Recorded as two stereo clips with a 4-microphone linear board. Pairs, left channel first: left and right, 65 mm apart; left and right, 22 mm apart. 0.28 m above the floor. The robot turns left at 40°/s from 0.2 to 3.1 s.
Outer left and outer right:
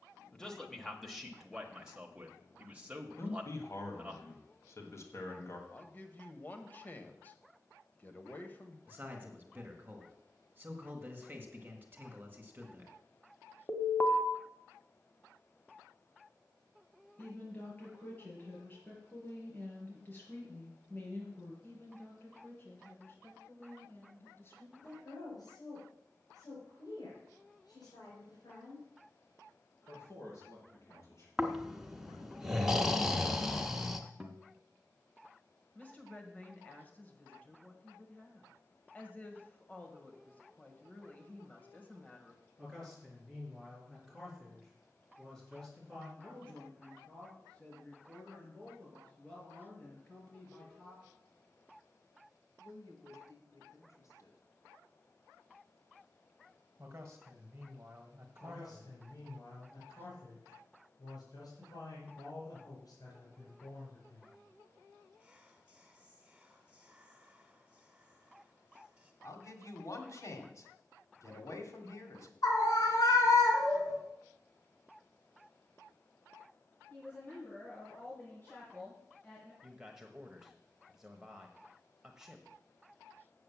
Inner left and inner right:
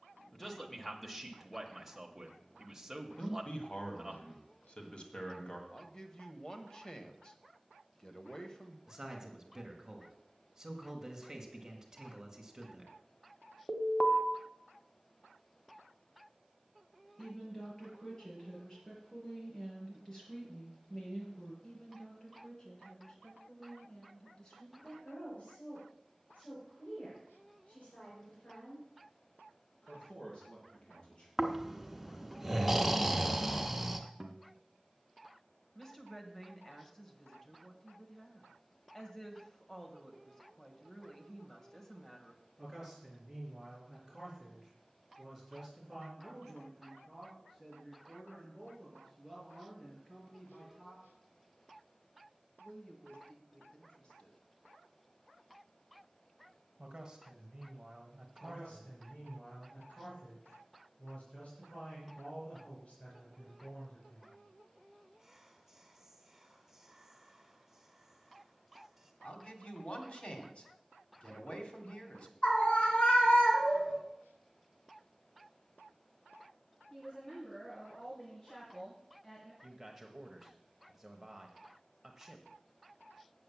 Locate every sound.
0.3 s a man speaking: 15° left (ahead or behind), 1.1 m; by 4.2 s 20° right (ahead or behind), 1.1 m
3.2 s a man speaking: 45° left (ahead or behind), 1.8 m
5.7 s a man speaking: 30° left (ahead or behind), 1.2 m
8.9 s a man speaking: 30° right (ahead or behind), 1.8 m
13.7 s an alarm: 30° left (ahead or behind), 1.1 m
17.2 s a woman speaking: 30° left (ahead or behind), 4.5 m
21.6 s a woman speaking: 35° left (ahead or behind), 3.5 m
24.8 s a woman speaking: 70° left (ahead or behind), 5 m
29.8 s a man speaking: 45° left (ahead or behind), 6.5 m
31.4 s snoring: 10° right (ahead or behind), 0.9 m
34.2 s a guitar: 5° right (ahead or behind), 1.3 m
35.8 s a woman speaking: 25° left (ahead or behind), 1.7 m
42.6 s a man speaking: 5° left (ahead or behind), 5.5 m
46.2 s a man speaking: 15° left (ahead or behind), 4.5 m
52.6 s a woman speaking: 55° left (ahead or behind), 3 m
56.8 s a man speaking: 30° right (ahead or behind), 1.8 m
58.4 s a man speaking: 70° left (ahead or behind), 5 m
65.2 s whispering: 25° right (ahead or behind), 1.5 m
69.2 s a man speaking: 50° left (ahead or behind), 1.8 m
72.4 s a scream: 65° left (ahead or behind), 3.5 m
76.9 s a woman speaking: 35° left (ahead or behind), 2.5 m
79.6 s a man speaking: 5° right (ahead or behind), 1.0 m